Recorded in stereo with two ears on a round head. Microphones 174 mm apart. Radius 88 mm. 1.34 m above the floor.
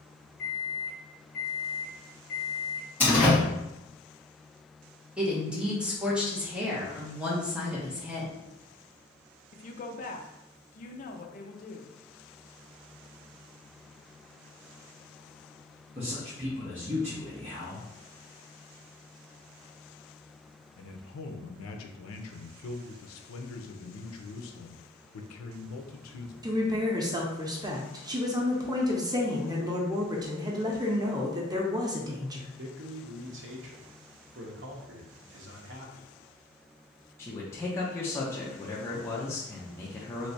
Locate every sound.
0.4 s a microwave: 50° left (ahead or behind), 1.3 m
3.0 s a door slam: 10° left (ahead or behind), 2.0 m
5.2 s a woman speaking: 5° right (ahead or behind), 0.9 m
9.5 s a woman speaking: 40° left (ahead or behind), 0.5 m
15.9 s a man speaking: 30° right (ahead or behind), 0.9 m
20.8 s a man speaking: 75° left (ahead or behind), 0.6 m
26.4 s a woman speaking: 20° right (ahead or behind), 0.5 m
32.6 s a man speaking: 60° right (ahead or behind), 0.8 m
37.2 s a man speaking: 15° left (ahead or behind), 0.5 m